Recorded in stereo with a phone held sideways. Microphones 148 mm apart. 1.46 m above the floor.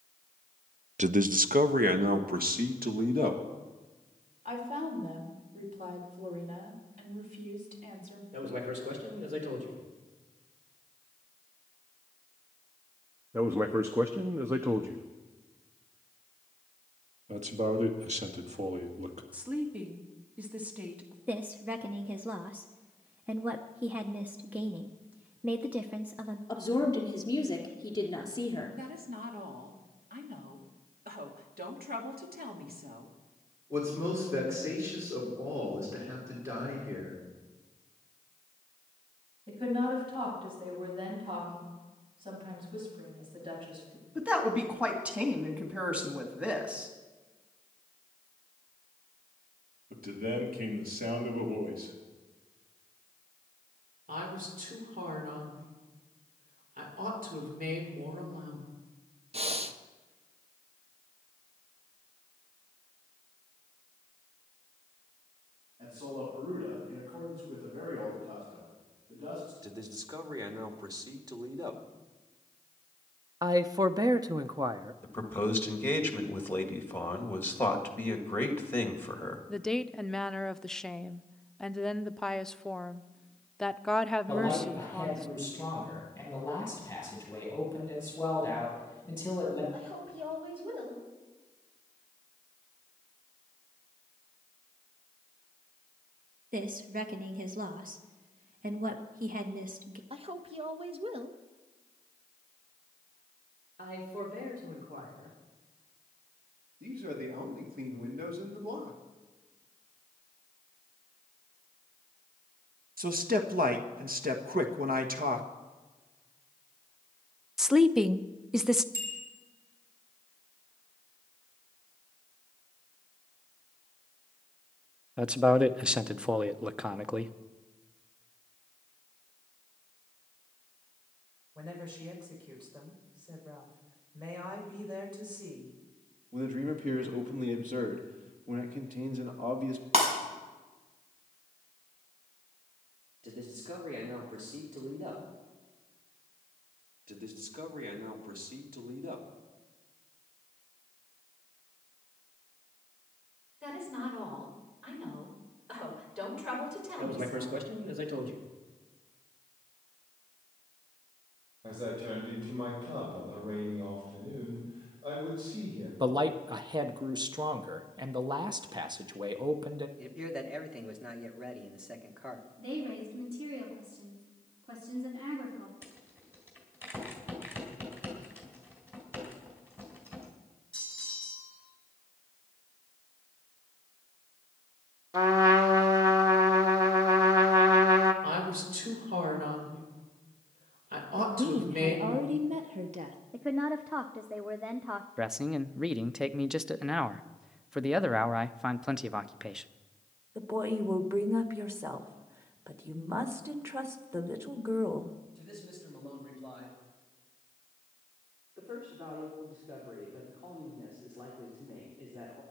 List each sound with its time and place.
1.0 s a man speaking: 50° right (ahead or behind), 0.5 m; by 3.4 s 80° right, 2.5 m
4.5 s a woman speaking: 60° right (ahead or behind), 4.5 m
8.3 s a man speaking: 55° right (ahead or behind), 4 m
13.3 s a man speaking: 15° right (ahead or behind), 0.8 m
17.3 s a man speaking: 50° right (ahead or behind), 2 m
19.3 s a woman speaking: 10° right (ahead or behind), 1.8 m
21.3 s a woman speaking: 10° right (ahead or behind), 0.9 m
26.5 s a woman speaking: 25° left (ahead or behind), 3 m
28.8 s a woman speaking: 85° right, 2.5 m
33.7 s a man speaking: 20° right (ahead or behind), 5.5 m
39.5 s a woman speaking: 35° right (ahead or behind), 9.5 m
44.1 s a woman speaking: 10° right (ahead or behind), 2 m
49.9 s a man speaking: 75° right (ahead or behind), 3.5 m
54.1 s a woman speaking: 70° right (ahead or behind), 5.5 m
59.3 s breathing: 45° right (ahead or behind), 0.9 m
65.8 s a man speaking: 30° right (ahead or behind), 9 m
69.6 s a man speaking: 25° right (ahead or behind), 2 m
73.4 s a man speaking: 25° right (ahead or behind), 0.6 m
75.0 s a man speaking: 15° left (ahead or behind), 2 m
79.5 s a woman speaking: 5° left (ahead or behind), 0.5 m
84.3 s a man speaking: 15° left (ahead or behind), 9.5 m
89.7 s a woman speaking: 40° right (ahead or behind), 9.5 m
96.5 s a woman speaking: 65° right (ahead or behind), 1.8 m
100.1 s a woman speaking: 40° right (ahead or behind), 1.4 m
103.8 s a man speaking: 85° right, 4 m
106.8 s a man speaking: 85° right, 3 m
113.0 s a man speaking: 75° right (ahead or behind), 1.5 m
117.6 s a woman speaking: 5° right (ahead or behind), 0.7 m
118.9 s a bicycle bell: 85° right, 9.5 m
125.2 s a man speaking: 5° right (ahead or behind), 0.7 m
131.6 s a woman speaking: 30° right (ahead or behind), 6.5 m
136.3 s a man speaking: 60° right (ahead or behind), 2.5 m
139.9 s breaking glass: 45° right (ahead or behind), 5.5 m
143.2 s a man speaking: 50° right (ahead or behind), 2.5 m
147.1 s a man speaking: 70° right (ahead or behind), 2.5 m
153.6 s a woman speaking: 5° right (ahead or behind), 6.5 m
157.0 s a man speaking: 90° right, 3 m
161.6 s a man speaking: 30° right (ahead or behind), 5 m
166.0 s a man speaking: 30° right (ahead or behind), 1.0 m
170.0 s a man speaking: 5° right (ahead or behind), 2 m
172.6 s a woman speaking: 40° right (ahead or behind), 3.5 m
175.8 s a rattle: 15° right (ahead or behind), 3.5 m
180.7 s a bell: 10° left (ahead or behind), 8 m
185.1 s a trumpet: 25° right (ahead or behind), 1.4 m
188.2 s a woman speaking: 85° right, 4.5 m
191.2 s a woman speaking: 50° right (ahead or behind), 1.0 m
193.3 s a woman speaking: 10° right (ahead or behind), 0.7 m
195.2 s a man speaking: 5° right (ahead or behind), 0.6 m
200.3 s a woman speaking: 15° right (ahead or behind), 1.6 m
205.3 s a man speaking: 5° left (ahead or behind), 8.5 m
208.6 s a woman speaking: 15° right (ahead or behind), 4.5 m